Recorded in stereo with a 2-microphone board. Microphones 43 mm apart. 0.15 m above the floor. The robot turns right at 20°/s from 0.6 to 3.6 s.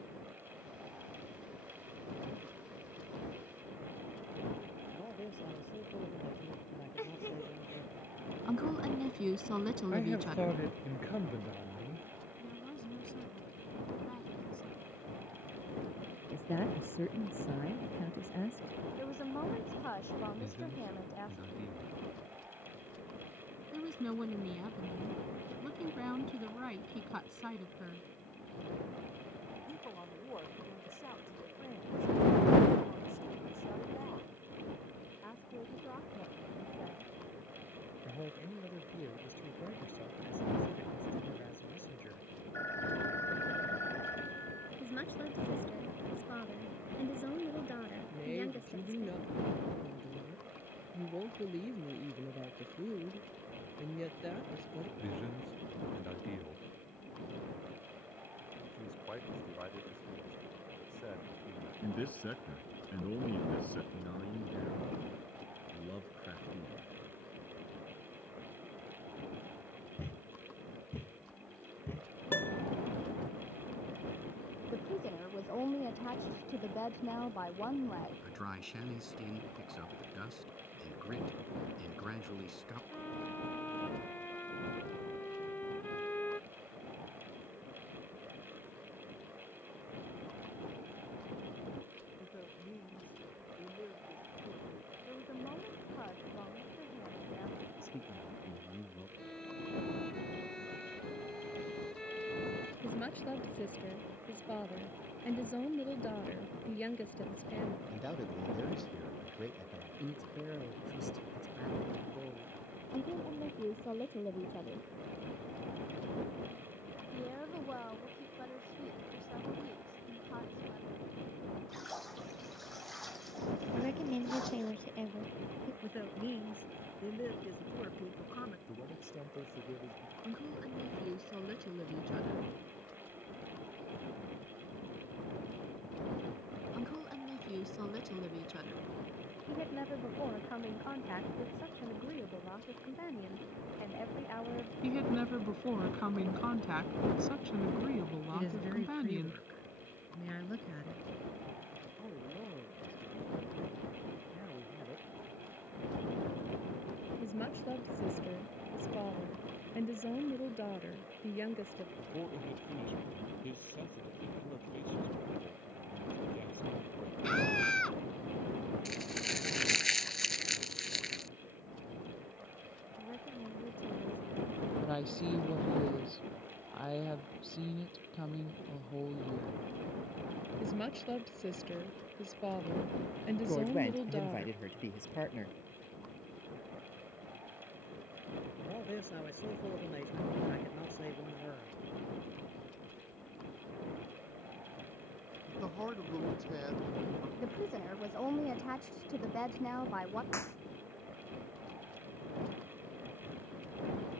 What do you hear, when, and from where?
4.9 s a man speaking: 65° left (ahead or behind)
7.0 s a giggle: 80° left
8.4 s a woman speaking: 20° right (ahead or behind)
9.9 s a man speaking: 60° left (ahead or behind)
12.4 s a woman speaking: 25° left (ahead or behind)
16.3 s a woman speaking: 55° left (ahead or behind)
19.0 s a woman speaking: 65° left (ahead or behind)
20.4 s a man speaking: 30° right (ahead or behind)
23.7 s a woman speaking: 15° right (ahead or behind)
29.7 s a woman speaking: 80° left
35.2 s a woman speaking: 45° left (ahead or behind)
38.0 s a man speaking: 55° left (ahead or behind)
42.5 s a phone ringing: 75° left (ahead or behind)
44.8 s a woman speaking: 50° left (ahead or behind)
48.1 s a woman speaking: 15° left (ahead or behind)
55.0 s a man speaking: 5° right (ahead or behind)
58.7 s a man speaking: 20° left (ahead or behind)
61.8 s a man speaking: 40° left (ahead or behind)
63.9 s a man speaking: 25° left (ahead or behind)
70.0 s a thud: 60° left (ahead or behind)
72.3 s a piano: 50° left (ahead or behind)
74.7 s a woman speaking: 70° left (ahead or behind)
78.2 s a man speaking: 10° right (ahead or behind)
82.9 s a violin: 45° left (ahead or behind)
92.2 s a woman speaking: 45° left (ahead or behind)
95.1 s a woman speaking: 75° left (ahead or behind)
97.8 s a man speaking: 65° left (ahead or behind)
99.2 s a violin: 15° left (ahead or behind)
102.8 s a woman speaking: 35° left (ahead or behind)
107.9 s a man speaking: 10° left (ahead or behind)
110.0 s a man speaking: 5° right (ahead or behind)
112.9 s a woman speaking: 55° left (ahead or behind)
117.1 s a woman speaking: 25° left (ahead or behind)
121.7 s a splash: 5° left (ahead or behind)
123.7 s a woman speaking: 30° left (ahead or behind)
125.8 s a woman speaking: 50° left (ahead or behind)
128.7 s a man speaking: 70° left (ahead or behind)
130.2 s a woman speaking: 15° right (ahead or behind)
136.7 s a woman speaking: 5° right (ahead or behind)
139.5 s a woman speaking: 65° left (ahead or behind)
144.8 s a woman speaking: 20° right (ahead or behind)
148.3 s a woman speaking: 20° left (ahead or behind)
152.0 s a man speaking: 35° left (ahead or behind)
157.2 s a woman speaking: 60° left (ahead or behind)
162.0 s a man speaking: 45° left (ahead or behind)
167.2 s a scream: 20° left (ahead or behind)
168.8 s crumpling: 10° left (ahead or behind)
173.0 s a woman speaking: 45° left (ahead or behind)
174.8 s a woman speaking: 20° left (ahead or behind)
180.6 s a woman speaking: 10° left (ahead or behind)
183.5 s a woman speaking: 65° left (ahead or behind)
188.6 s a man speaking: 55° left (ahead or behind)
195.5 s a man speaking: 5° left (ahead or behind)
197.4 s a woman speaking: 20° left (ahead or behind)
200.3 s a clap: 80° left